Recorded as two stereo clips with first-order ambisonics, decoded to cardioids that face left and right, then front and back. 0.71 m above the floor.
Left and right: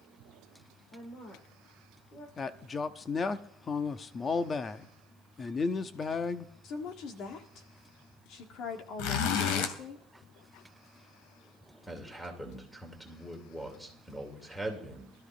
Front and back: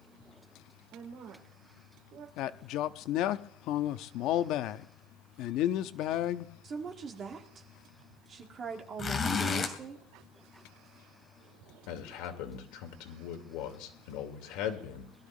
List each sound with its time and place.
0.9 s a woman speaking: 140° left, 3 m
2.4 s a man speaking: 25° left, 0.8 m
6.6 s a woman speaking: 120° left, 1.8 m
9.0 s a zipper: 70° left, 1.6 m
11.9 s a man speaking: 5° left, 2.5 m